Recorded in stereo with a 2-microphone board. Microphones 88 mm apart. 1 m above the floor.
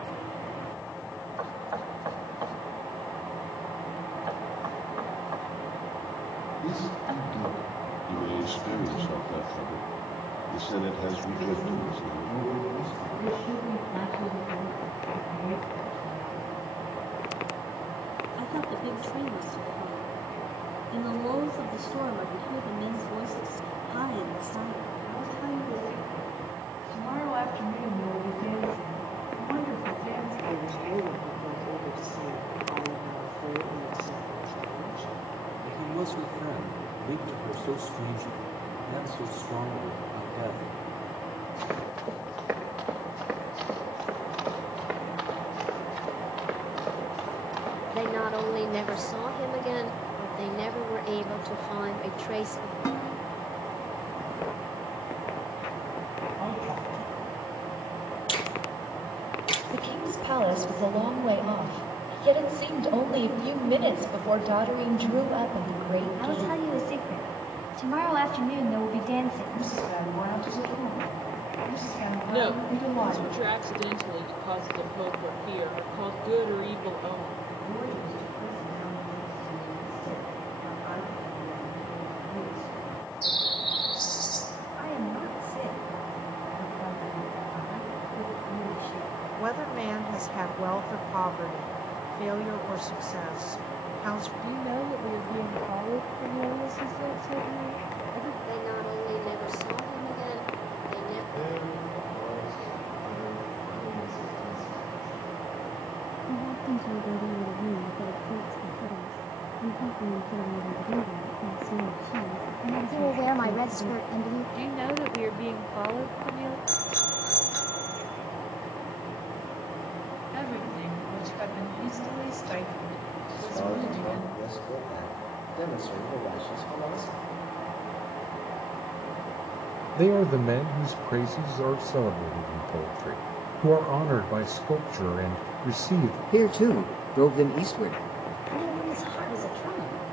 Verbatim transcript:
This indeed you will experience of that trouble. The Senate has rejected this law. This should be absolutely correct. I thought the big tree was to fall. In the lulls of the storm, I could hear the men's voices high in the sky. What time is it? Tomorrow afternoon there will be dancing. Wonderful dancing. I was waiting for my older to see Oliver Ford in the second challenge. He was with them, linked to her so strangely, and so strongly by death. They not only never saw him again, but they never were able to find a trace of him. The king's palace was a long way off, yet it seemed only a few minutes before Dotterine drew up at the great gate. I'll tell you a secret. Tomorrow afternoon there will be dancing. Missus Van Brandt is at home. Missus Van Brandt no, will be delighted. Which are accidentally the causes of hope or fear are called good or evil omen. I am not sick. Whether man has had wealth or poverty, failure or success, counts. Do you know that we are being followed, Cornelius? He said suddenly. Every they not only never saw him again, they never. There was utter loneliness of desolation. He walked into a dirty little room full of plates and kettles, and Kathleen put away her drinking and a smell of cheese. Next, you will wear my red skirt underneath. Do you know that we are being followed, Cornelius? Everything which had been hastily stifled was rooted in Westport Act, demonstrating a righteous philosophy. They are the men whose praises are celebrated in poetry, who are honored by sculpture and received. Here, too, drove them eastward. And they were as hard as a drum.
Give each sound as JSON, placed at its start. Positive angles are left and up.
{"t": 1.4, "sound": "knocking", "side_deg": -35, "distance_m": 3.0}
{"t": 6.6, "sound": "a man speaking", "side_deg": 75, "distance_m": 7.5}
{"t": 8.1, "sound": "a man speaking", "side_deg": 70, "distance_m": 2.0}
{"t": 11.3, "sound": "a man speaking", "side_deg": 80, "distance_m": 4.5}
{"t": 13.2, "sound": "a woman speaking", "side_deg": 10, "distance_m": 9.0}
{"t": 18.4, "sound": "a woman speaking", "side_deg": -70, "distance_m": 3.0}
{"t": 25.1, "sound": "a woman speaking", "side_deg": 25, "distance_m": 8.5}
{"t": 30.5, "sound": "a woman speaking", "side_deg": -55, "distance_m": 2.5}
{"t": 35.6, "sound": "a man speaking", "side_deg": -40, "distance_m": 3.0}
{"t": 41.6, "sound": "running footsteps", "side_deg": -10, "distance_m": 5.5}
{"t": 47.9, "sound": "a woman speaking", "side_deg": -5, "distance_m": 0.6}
{"t": 52.9, "sound": "a snare drum", "side_deg": 35, "distance_m": 4.0}
{"t": 56.4, "sound": "a man speaking", "side_deg": 15, "distance_m": 6.5}
{"t": 58.3, "sound": "a finger snap", "side_deg": 65, "distance_m": 1.3}
{"t": 59.7, "sound": "a woman speaking", "side_deg": -65, "distance_m": 4.0}
{"t": 66.2, "sound": "a woman speaking", "side_deg": 5, "distance_m": 5.5}
{"t": 69.5, "sound": "a woman speaking", "side_deg": 80, "distance_m": 7.5}
{"t": 72.3, "sound": "a woman speaking", "side_deg": -70, "distance_m": 1.1}
{"t": 77.6, "sound": "a woman speaking", "side_deg": 35, "distance_m": 6.5}
{"t": 83.2, "sound": "a bird", "side_deg": 70, "distance_m": 2.0}
{"t": 84.8, "sound": "a woman speaking", "side_deg": 25, "distance_m": 5.5}
{"t": 89.4, "sound": "a woman speaking", "side_deg": -10, "distance_m": 0.8}
{"t": 94.4, "sound": "a woman speaking", "side_deg": -40, "distance_m": 1.2}
{"t": 98.4, "sound": "a woman speaking", "side_deg": 40, "distance_m": 3.0}
{"t": 101.3, "sound": "a man speaking", "side_deg": 45, "distance_m": 5.0}
{"t": 106.3, "sound": "a woman speaking", "side_deg": 30, "distance_m": 0.8}
{"t": 112.9, "sound": "a woman speaking", "side_deg": 45, "distance_m": 0.7}
{"t": 114.5, "sound": "a woman speaking", "side_deg": -10, "distance_m": 0.5}
{"t": 116.7, "sound": "a bicycle bell", "side_deg": 30, "distance_m": 2.5}
{"t": 120.3, "sound": "a woman speaking", "side_deg": 0, "distance_m": 6.0}
{"t": 123.2, "sound": "a man speaking", "side_deg": 80, "distance_m": 3.0}
{"t": 130.0, "sound": "a man speaking", "side_deg": -45, "distance_m": 0.7}
{"t": 136.3, "sound": "a man speaking", "side_deg": 65, "distance_m": 0.8}
{"t": 138.5, "sound": "a woman speaking", "side_deg": 15, "distance_m": 5.0}